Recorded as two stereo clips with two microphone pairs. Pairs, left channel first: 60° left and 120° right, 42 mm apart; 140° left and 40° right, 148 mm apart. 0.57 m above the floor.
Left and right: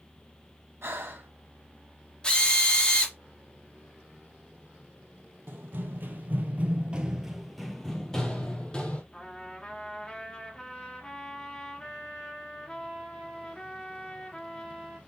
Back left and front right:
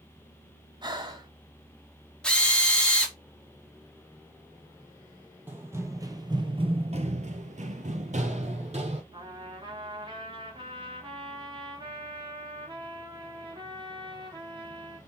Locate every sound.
0.8 s breathing: 100° right, 1.1 m
2.2 s a drill: 65° left, 1.0 m
5.5 s running footsteps: 115° right, 1.1 m; by 9.0 s straight ahead, 1.4 m
9.1 s a trumpet: straight ahead, 1.4 m